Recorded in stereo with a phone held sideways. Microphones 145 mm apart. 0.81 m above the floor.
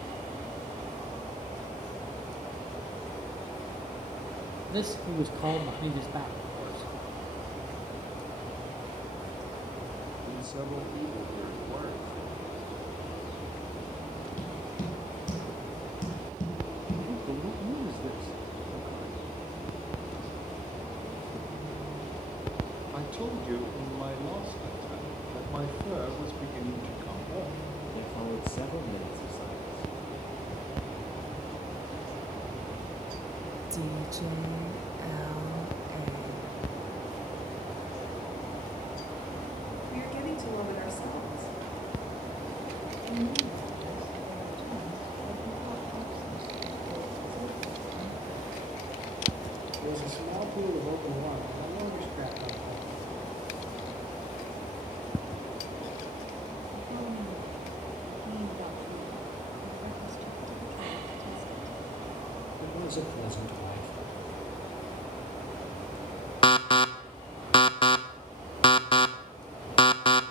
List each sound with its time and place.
4.7 s a man speaking: 25° right (ahead or behind), 1.0 m
10.2 s a man speaking: 30° right (ahead or behind), 1.5 m
14.4 s tapping: 70° left (ahead or behind), 3.5 m
17.1 s a man speaking: 35° right (ahead or behind), 0.8 m
22.9 s a man speaking: 10° right (ahead or behind), 1.8 m
27.9 s a man speaking: 40° left (ahead or behind), 1.1 m
33.7 s a woman speaking: 25° right (ahead or behind), 0.5 m
39.9 s a woman speaking: 65° left (ahead or behind), 2 m
43.0 s a woman speaking: 40° right (ahead or behind), 3.5 m
49.8 s a man speaking: 65° right (ahead or behind), 2 m
56.7 s a woman speaking: 55° right (ahead or behind), 1.3 m
62.6 s a man speaking: 75° left (ahead or behind), 1.9 m
66.4 s an alarm: 35° left (ahead or behind), 0.6 m